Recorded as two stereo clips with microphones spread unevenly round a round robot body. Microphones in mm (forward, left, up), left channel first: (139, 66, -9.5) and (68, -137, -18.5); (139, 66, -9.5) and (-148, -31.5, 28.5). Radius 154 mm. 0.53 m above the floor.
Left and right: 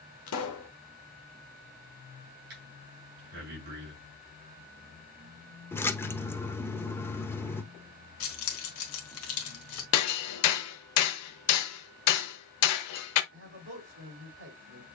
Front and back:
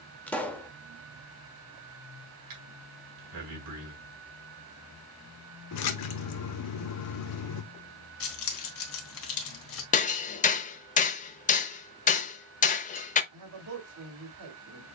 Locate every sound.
0.3 s a pop: 100° left, 0.7 m
2.5 s breathing: 135° right, 3 m
5.7 s a splash: 10° right, 0.8 m
8.2 s keys jangling: 65° left, 1.4 m
9.9 s hammering: 85° left, 0.6 m
13.3 s a man speaking: 120° right, 2.5 m